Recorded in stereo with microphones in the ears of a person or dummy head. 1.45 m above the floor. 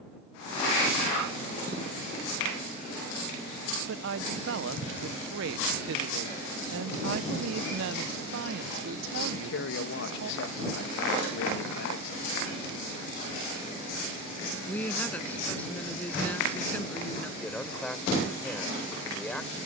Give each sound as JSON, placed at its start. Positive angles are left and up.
{"t": 3.9, "sound": "a woman speaking", "side_deg": -70}
{"t": 9.3, "sound": "a man speaking", "side_deg": 65}
{"t": 14.7, "sound": "a woman speaking", "side_deg": 10}
{"t": 17.4, "sound": "a man speaking", "side_deg": 10}